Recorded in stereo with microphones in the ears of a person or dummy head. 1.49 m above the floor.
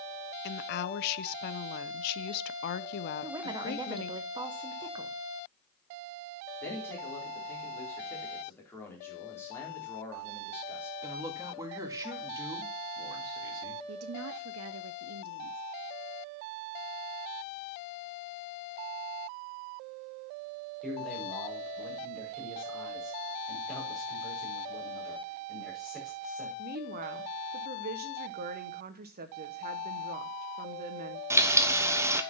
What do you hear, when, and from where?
0.4 s a woman speaking: 55° left (ahead or behind), 0.7 m
3.2 s a woman speaking: 20° right (ahead or behind), 1.0 m
6.6 s a man speaking: 15° left (ahead or behind), 4 m
11.0 s a man speaking: 20° right (ahead or behind), 2.0 m
13.9 s a woman speaking: 75° right (ahead or behind), 0.6 m
20.8 s a man speaking: 5° left (ahead or behind), 5 m
26.6 s a woman speaking: 45° right (ahead or behind), 1.1 m
31.3 s frying: 10° right (ahead or behind), 0.7 m